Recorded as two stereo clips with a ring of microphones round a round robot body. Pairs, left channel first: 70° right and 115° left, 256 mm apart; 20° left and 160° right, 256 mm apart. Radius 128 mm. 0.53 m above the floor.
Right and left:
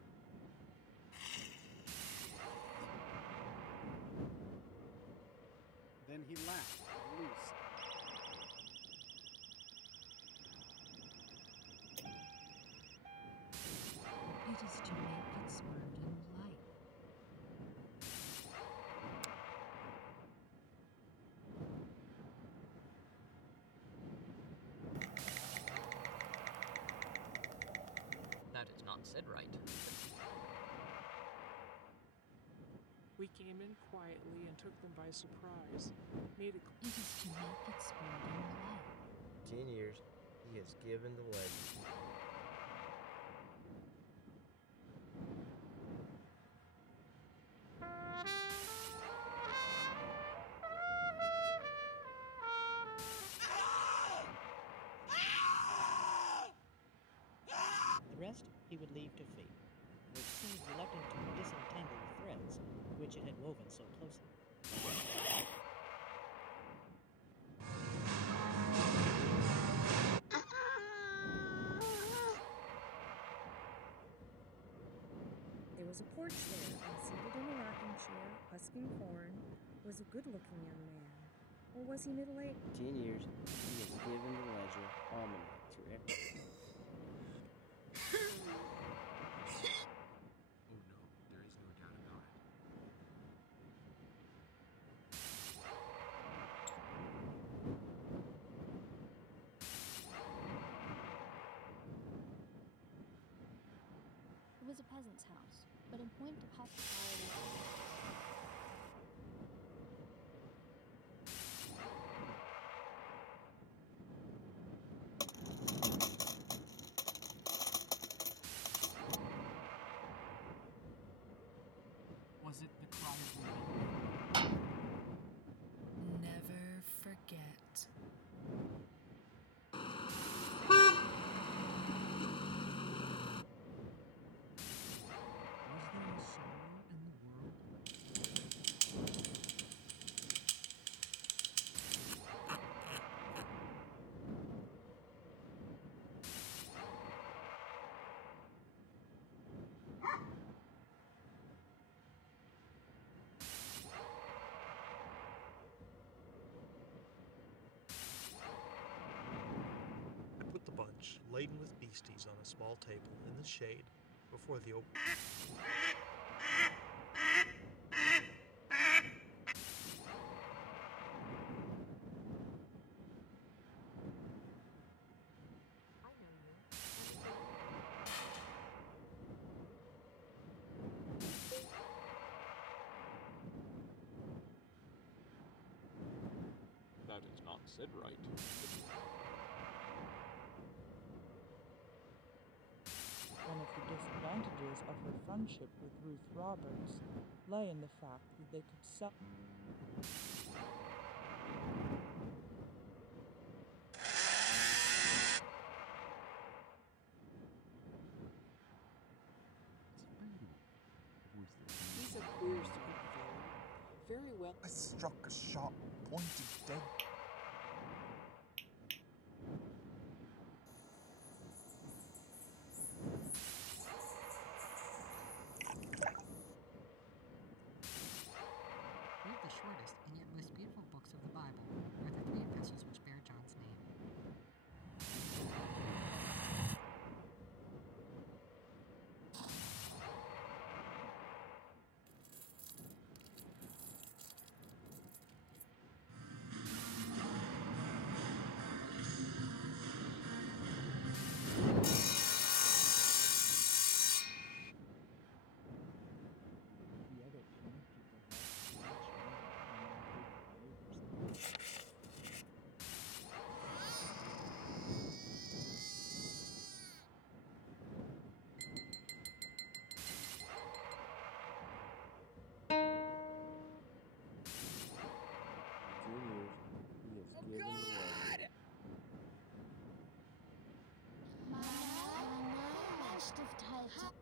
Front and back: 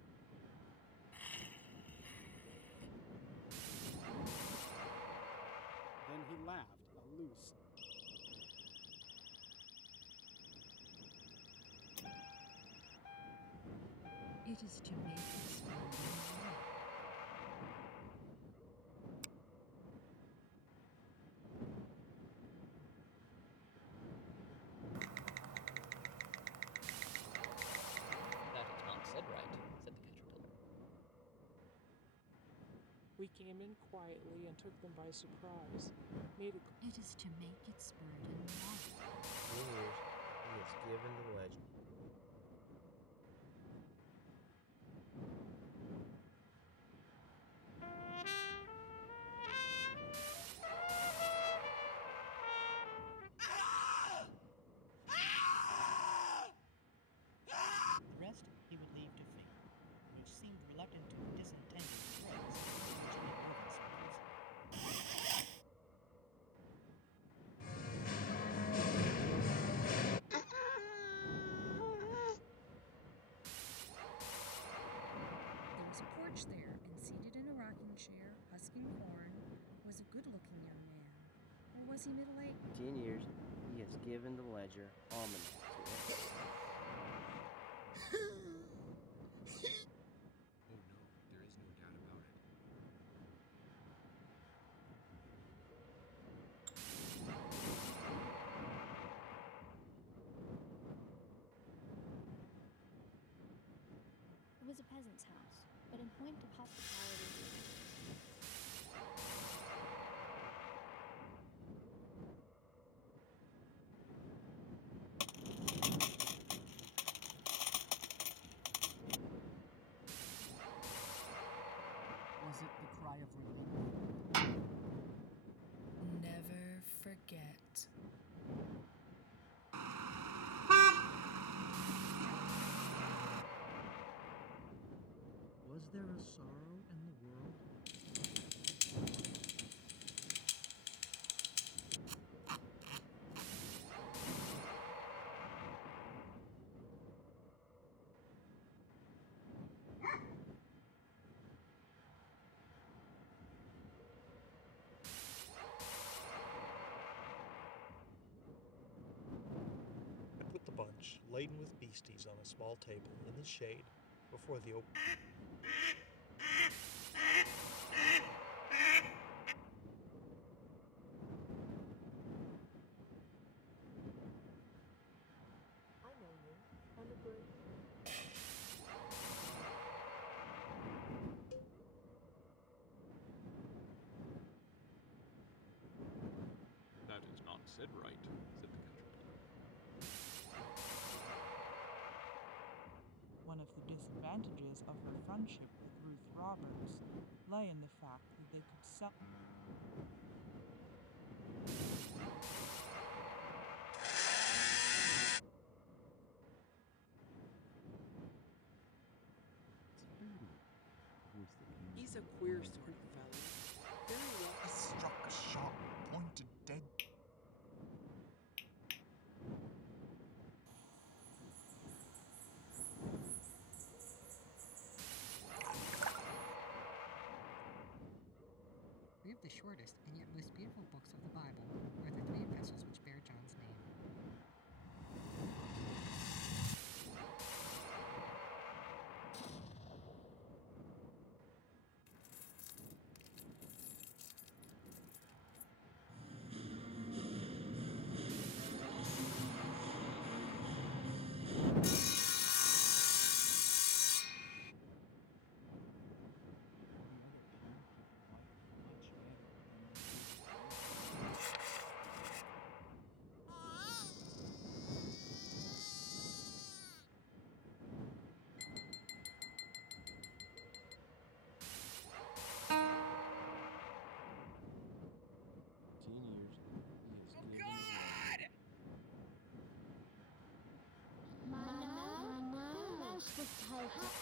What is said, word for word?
Then he laughed, at least. It is to make experience. That is not said right. We came in quietly and took them by surprise. Made it, it is to make exploding life. Ten years, he has given the legend. The rest he would leave to fate, which seemed reluctant to disentangle the threads with which it had woven so closely. There was a porch there, and seated in a rocking chair, husking corn, was a good-looking young man. Or was he middle-aged? Ten years, he has given the ledger almond to it. Oh no, there is no doubt about it. It was a peasant's house, but in point of hospitality, was it the cry of the never forget. Was there a sorrow in the world? I put the bunch, laden with beasties, on a small table in the shade before the open. That is not said right. One of the disadvantages of her friendship with Ruth Roberts lay in the fact that they could suck. He's a queer sort of fellow. Very well. He struck a sharp, pointed dead. Three of the shortest and yet most beautiful books of the Bible are the three epistles which bear John's name.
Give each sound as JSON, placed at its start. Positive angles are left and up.
{"t": 1.1, "sound": "laughter", "azimuth_deg": -60}
{"t": 6.0, "sound": "a man speaking", "azimuth_deg": -30}
{"t": 7.8, "sound": "a siren", "azimuth_deg": 80}
{"t": 12.0, "sound": "a chime", "azimuth_deg": 45}
{"t": 14.4, "sound": "a woman speaking", "azimuth_deg": -35}
{"t": 19.2, "sound": "a finger snap", "azimuth_deg": 140}
{"t": 24.9, "sound": "typing on a keyboard", "azimuth_deg": 175}
{"t": 28.5, "sound": "a man speaking", "azimuth_deg": 85}
{"t": 33.2, "sound": "a woman speaking", "azimuth_deg": 135}
{"t": 36.8, "sound": "a woman speaking", "azimuth_deg": -175}
{"t": 39.4, "sound": "a man speaking", "azimuth_deg": 160}
{"t": 47.8, "sound": "a trumpet", "azimuth_deg": 50}
{"t": 53.4, "sound": "a scream", "azimuth_deg": -20}
{"t": 58.1, "sound": "a man speaking", "azimuth_deg": -155}
{"t": 64.7, "sound": "a zipper", "azimuth_deg": -150}
{"t": 67.6, "sound": "singing", "azimuth_deg": 85}
{"t": 70.3, "sound": "a scream", "azimuth_deg": -30}
{"t": 75.8, "sound": "a woman speaking", "azimuth_deg": -165}
{"t": 82.6, "sound": "a man speaking", "azimuth_deg": -55}
{"t": 86.1, "sound": "a gasp", "azimuth_deg": 130}
{"t": 90.7, "sound": "a man speaking", "azimuth_deg": -30}
{"t": 96.7, "sound": "dishes clattering", "azimuth_deg": -140}
{"t": 104.6, "sound": "a woman speaking", "azimuth_deg": 55}
{"t": 106.7, "sound": "a splash", "azimuth_deg": -10}
{"t": 115.2, "sound": "a dropped coin", "azimuth_deg": 10}
{"t": 122.4, "sound": "a man speaking", "azimuth_deg": -80}
{"t": 124.3, "sound": "a gunshot", "azimuth_deg": -175}
{"t": 126.0, "sound": "a woman speaking", "azimuth_deg": 75}
{"t": 129.7, "sound": "a car horn", "azimuth_deg": -140}
{"t": 135.7, "sound": "a woman speaking", "azimuth_deg": 110}
{"t": 137.9, "sound": "typing on a keyboard", "azimuth_deg": 75}
{"t": 142.1, "sound": "tape being pulled", "azimuth_deg": -165}
{"t": 150.0, "sound": "a dog barking", "azimuth_deg": -30}
{"t": 160.4, "sound": "a man speaking", "azimuth_deg": 80}
{"t": 164.9, "sound": "a scream", "azimuth_deg": 15}
{"t": 176.0, "sound": "a woman speaking", "azimuth_deg": -75}
{"t": 178.1, "sound": "a gunshot", "azimuth_deg": -95}
{"t": 181.5, "sound": "a cowbell", "azimuth_deg": 0}
{"t": 187.1, "sound": "a man speaking", "azimuth_deg": 0}
{"t": 193.5, "sound": "a woman speaking", "azimuth_deg": -175}
{"t": 199.2, "sound": "a guitar", "azimuth_deg": 45}
{"t": 203.9, "sound": "a blender", "azimuth_deg": 70}
{"t": 209.9, "sound": "a man speaking", "azimuth_deg": 85}
{"t": 212.0, "sound": "a woman speaking", "azimuth_deg": -5}
{"t": 214.6, "sound": "a man speaking", "azimuth_deg": -170}
{"t": 217.0, "sound": "cutlery clinking", "azimuth_deg": 45}
{"t": 220.7, "sound": "a bird", "azimuth_deg": -145}
{"t": 225.6, "sound": "dripping", "azimuth_deg": 175}
{"t": 229.2, "sound": "a man speaking", "azimuth_deg": 75}
{"t": 234.7, "sound": "an explosion", "azimuth_deg": 30}
{"t": 239.3, "sound": "an explosion", "azimuth_deg": 90}
{"t": 242.1, "sound": "keys jangling", "azimuth_deg": 45}
{"t": 246.1, "sound": "singing", "azimuth_deg": 135}
{"t": 251.8, "sound": "sawing", "azimuth_deg": -20}
{"t": 257.1, "sound": "a woman speaking", "azimuth_deg": 45}
{"t": 261.3, "sound": "crumpling", "azimuth_deg": 0}
{"t": 263.5, "sound": "a baby crying", "azimuth_deg": 55}
{"t": 268.6, "sound": "tapping", "azimuth_deg": 70}
{"t": 272.7, "sound": "a guitar", "azimuth_deg": -135}
{"t": 275.9, "sound": "a man speaking", "azimuth_deg": -150}
{"t": 277.3, "sound": "a shout", "azimuth_deg": -170}
{"t": 281.2, "sound": "a cupboard door", "azimuth_deg": 120}